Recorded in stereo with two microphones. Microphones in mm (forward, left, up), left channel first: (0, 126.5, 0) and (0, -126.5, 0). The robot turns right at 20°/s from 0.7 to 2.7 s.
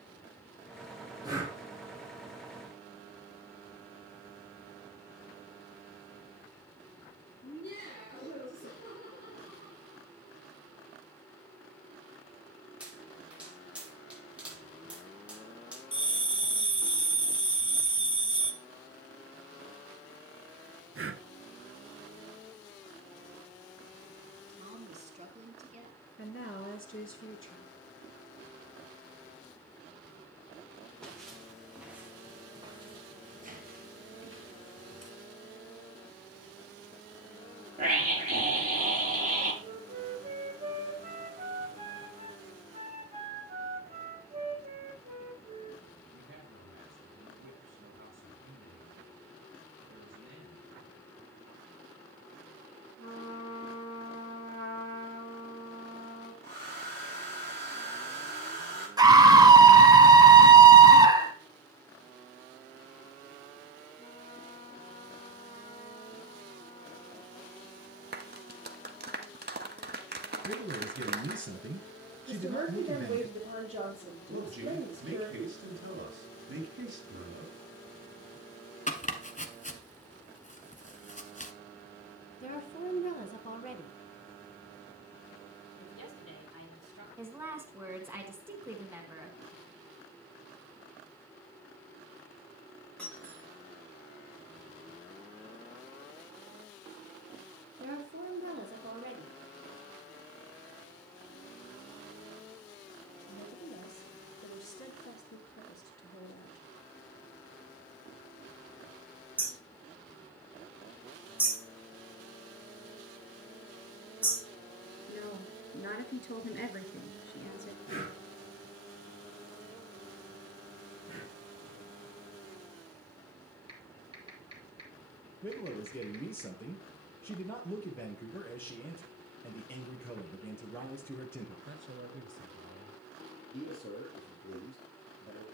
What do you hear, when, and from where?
1.2 s breathing: 15° right (ahead or behind), 2.5 m; by 1.6 s 10° right (ahead or behind), 2.5 m
7.4 s laughter: 45° left (ahead or behind), 4.5 m
12.8 s a pop: 5° right (ahead or behind), 5.5 m
15.9 s a bell: 20° left (ahead or behind), 1.1 m
20.9 s breathing: 60° right (ahead or behind), 0.6 m
24.5 s a woman speaking: 30° right (ahead or behind), 1.3 m
26.2 s a woman speaking: 50° left (ahead or behind), 2 m
31.0 s footsteps: 5° left (ahead or behind), 3.5 m; by 35.1 s 75° right (ahead or behind), 2.0 m
37.8 s a scream: 35° right (ahead or behind), 4.5 m
39.6 s a flute: 25° right (ahead or behind), 2 m
46.1 s a man speaking: 50° right (ahead or behind), 5.5 m
53.0 s a trumpet: 50° right (ahead or behind), 7 m
56.4 s a hair dryer: 40° right (ahead or behind), 5 m
59.0 s a scream: 15° right (ahead or behind), 1.1 m
64.0 s a trumpet: 30° left (ahead or behind), 1.7 m
68.1 s a clap: 40° right (ahead or behind), 1.0 m
70.5 s a man speaking: 50° right (ahead or behind), 1.8 m
72.3 s a woman speaking: 25° right (ahead or behind), 4.5 m
74.3 s a man speaking: 55° right (ahead or behind), 3.5 m
78.9 s chopping: 30° left (ahead or behind), 0.8 m
82.4 s a woman speaking: 30° left (ahead or behind), 1.8 m
85.8 s a woman speaking: 60° left (ahead or behind), 4.5 m
87.2 s a woman speaking: 10° right (ahead or behind), 1.8 m
93.0 s breaking glass: 5° left (ahead or behind), 6 m
97.8 s a woman speaking: 45° right (ahead or behind), 3.5 m
103.3 s a woman speaking: 60° left (ahead or behind), 2.5 m
109.4 s hammering: 10° left (ahead or behind), 4 m
115.1 s a woman speaking: 45° left (ahead or behind), 1.7 m
117.9 s breathing: 55° left (ahead or behind), 3 m
121.1 s breathing: 20° left (ahead or behind), 6.5 m
123.7 s typing on a keyboard: 20° right (ahead or behind), 3 m
125.4 s a man speaking: 10° left (ahead or behind), 3 m
131.7 s a man speaking: 50° right (ahead or behind), 1.5 m
133.5 s a man speaking: 25° left (ahead or behind), 4 m